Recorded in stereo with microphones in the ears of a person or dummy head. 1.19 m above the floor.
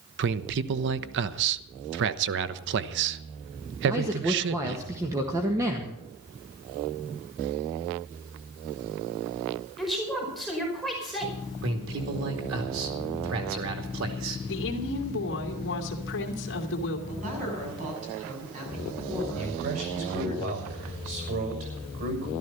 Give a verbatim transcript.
Between people like us, threats are out of place. Why is it worthwhile speaking to a clever man? And she won't, so you're quite safe. Between people like us, threats are out of place. The Indian boy was a prince of the wilderness. The latter of all time, after the fourth impressions grew well, swirled, grew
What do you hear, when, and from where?
0.2 s a man speaking: 65° right (ahead or behind), 0.9 m
3.9 s a man speaking: 20° right (ahead or behind), 1.5 m
9.8 s a woman speaking: 5° right (ahead or behind), 5 m
11.6 s a man speaking: 70° right (ahead or behind), 2.5 m
14.5 s a woman speaking: 60° left (ahead or behind), 2.5 m
17.1 s a man speaking: 45° right (ahead or behind), 7.5 m
19.4 s a man speaking: 75° right (ahead or behind), 6.5 m